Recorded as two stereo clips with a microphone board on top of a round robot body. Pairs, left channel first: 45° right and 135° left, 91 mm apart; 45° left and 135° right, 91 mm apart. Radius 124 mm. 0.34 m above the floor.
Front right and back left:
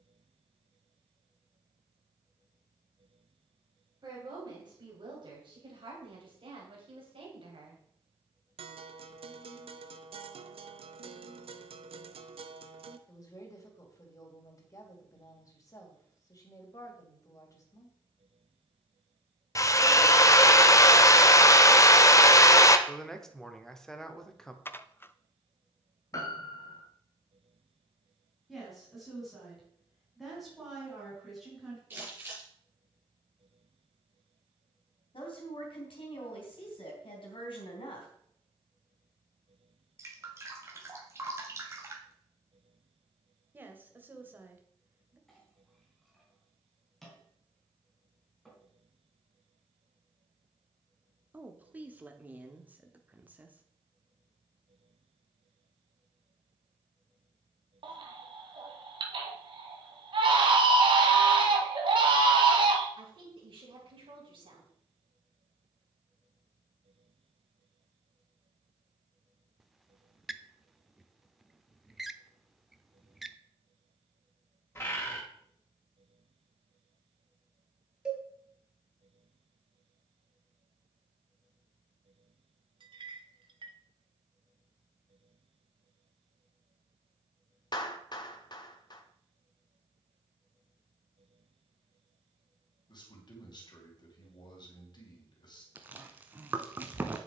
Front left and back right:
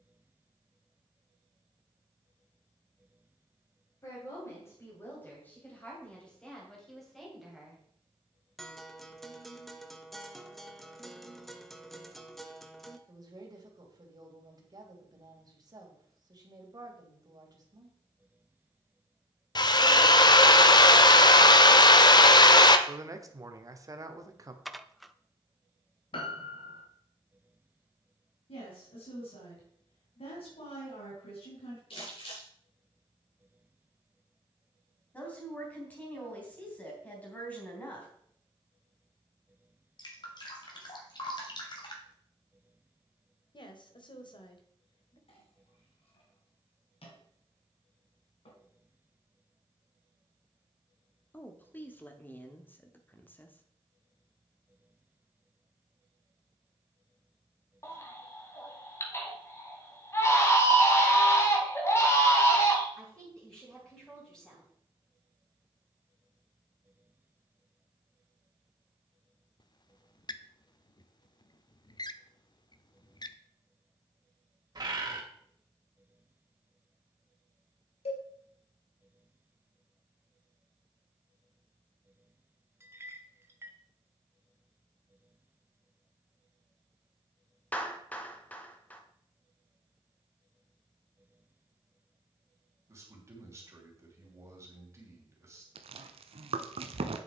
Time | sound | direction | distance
4.0 | a woman speaking | 95° left | 3 m
8.6 | a guitar | 130° left | 0.8 m
13.1 | a woman speaking | 95° right | 2.5 m
19.6 | a drill | 5° left | 0.8 m
22.9 | a man speaking | 125° right | 1.4 m
24.6 | dishes clattering | 45° right | 0.7 m
26.1 | a piano | 10° left | 1.4 m
28.5 | a woman speaking | 45° left | 3.5 m
31.9 | crumpling | 65° left | 5.5 m
35.1 | a woman speaking | 25° right | 3.5 m
40.0 | dripping | 75° left | 2.5 m
43.5 | a woman speaking | 65° left | 1.7 m
45.3 | a clink | 40° left | 2.5 m
51.3 | a woman speaking | 85° left | 1.3 m
57.8 | a baby crying | 105° left | 1.9 m
63.0 | a woman speaking | 125° left | 3.5 m
69.6 | a squeak | 45° left | 0.7 m
74.8 | a bird | 100° right | 2.5 m
78.0 | a cowbell | 50° left | 2.5 m
82.8 | a clink | 160° left | 1.2 m
87.7 | a clap | 25° right | 1.4 m
92.9 | a man speaking | 80° right | 2.5 m
95.8 | chewing | 155° right | 0.6 m